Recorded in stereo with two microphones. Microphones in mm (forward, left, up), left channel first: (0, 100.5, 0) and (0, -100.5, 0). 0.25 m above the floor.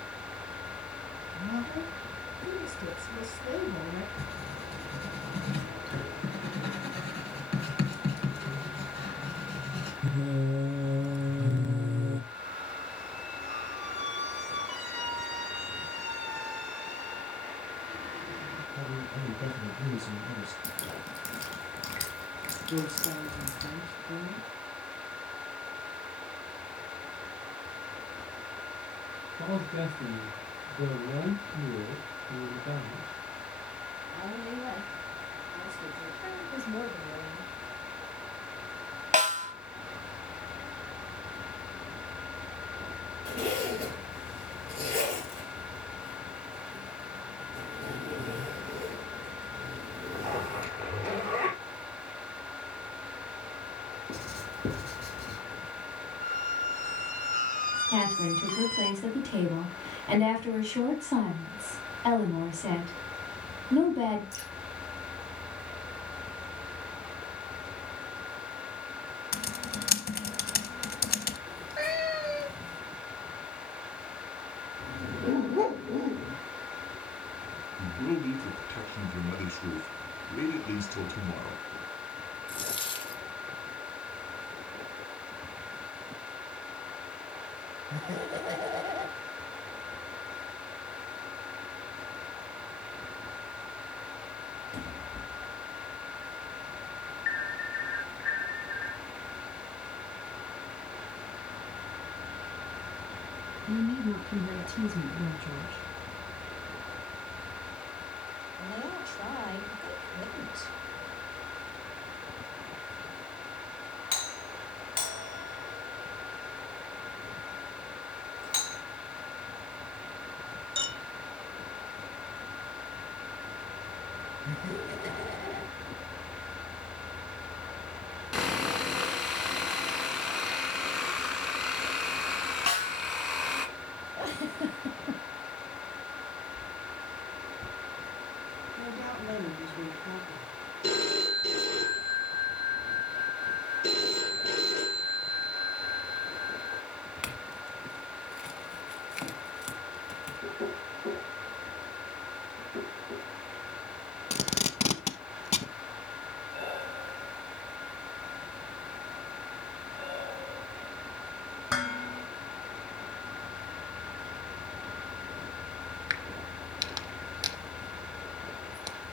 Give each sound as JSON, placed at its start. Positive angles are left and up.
{"t": 1.3, "sound": "a woman speaking", "side_deg": -45, "distance_m": 2.5}
{"t": 4.1, "sound": "writing", "side_deg": -30, "distance_m": 2.5}
{"t": 10.0, "sound": "singing", "side_deg": -65, "distance_m": 0.9}
{"t": 12.3, "sound": "a squeak", "side_deg": -35, "distance_m": 1.2}
{"t": 18.8, "sound": "a man speaking", "side_deg": 0, "distance_m": 3.5}
{"t": 20.6, "sound": "dripping", "side_deg": 25, "distance_m": 2.0}
{"t": 22.7, "sound": "a man speaking", "side_deg": -50, "distance_m": 3.0}
{"t": 29.4, "sound": "a man speaking", "side_deg": -35, "distance_m": 3.0}
{"t": 34.1, "sound": "a woman speaking", "side_deg": -20, "distance_m": 4.5}
{"t": 36.2, "sound": "a woman speaking", "side_deg": 10, "distance_m": 1.0}
{"t": 39.1, "sound": "a snare drum", "side_deg": -35, "distance_m": 0.6}
{"t": 43.2, "sound": "a zipper", "side_deg": -25, "distance_m": 5.0}
{"t": 50.1, "sound": "a zipper", "side_deg": -5, "distance_m": 5.5}
{"t": 54.1, "sound": "writing", "side_deg": -30, "distance_m": 4.0}
{"t": 56.2, "sound": "a squeak", "side_deg": -45, "distance_m": 0.6}
{"t": 57.9, "sound": "a woman speaking", "side_deg": -20, "distance_m": 6.5}
{"t": 64.3, "sound": "dripping", "side_deg": 10, "distance_m": 5.0}
{"t": 69.3, "sound": "typing on a keyboard", "side_deg": 50, "distance_m": 0.7}
{"t": 71.5, "sound": "a cat meowing", "side_deg": -45, "distance_m": 2.0}
{"t": 74.8, "sound": "a dog barking", "side_deg": -30, "distance_m": 4.0}
{"t": 77.8, "sound": "a man speaking", "side_deg": 10, "distance_m": 1.9}
{"t": 82.5, "sound": "a dropped coin", "side_deg": 25, "distance_m": 1.2}
{"t": 87.9, "sound": "laughter", "side_deg": -20, "distance_m": 0.9}
{"t": 94.7, "sound": "a cupboard door", "side_deg": -15, "distance_m": 3.0}
{"t": 97.2, "sound": "an alarm", "side_deg": -10, "distance_m": 6.0}
{"t": 103.7, "sound": "a woman speaking", "side_deg": -25, "distance_m": 3.0}
{"t": 108.6, "sound": "a woman speaking", "side_deg": 20, "distance_m": 1.6}
{"t": 114.1, "sound": "a doorbell", "side_deg": -25, "distance_m": 4.0}
{"t": 120.8, "sound": "a clink", "side_deg": -25, "distance_m": 0.6}
{"t": 124.5, "sound": "laughter", "side_deg": 45, "distance_m": 1.5}
{"t": 128.3, "sound": "sawing", "side_deg": -5, "distance_m": 1.6}
{"t": 132.7, "sound": "a snare drum", "side_deg": -30, "distance_m": 2.0}
{"t": 134.2, "sound": "a giggle", "side_deg": -15, "distance_m": 1.6}
{"t": 136.5, "sound": "a whoosh", "side_deg": 15, "distance_m": 1.1}
{"t": 138.8, "sound": "a woman speaking", "side_deg": -45, "distance_m": 3.0}
{"t": 140.8, "sound": "a phone ringing", "side_deg": -30, "distance_m": 3.0}
{"t": 147.2, "sound": "a clink", "side_deg": -5, "distance_m": 1.2}
{"t": 150.4, "sound": "knocking", "side_deg": -35, "distance_m": 3.0}
{"t": 154.3, "sound": "tape being pulled", "side_deg": 35, "distance_m": 0.5}
{"t": 156.5, "sound": "breathing", "side_deg": -40, "distance_m": 4.0}
{"t": 161.7, "sound": "dishes clattering", "side_deg": -5, "distance_m": 2.5}
{"t": 166.1, "sound": "a crack", "side_deg": -20, "distance_m": 0.8}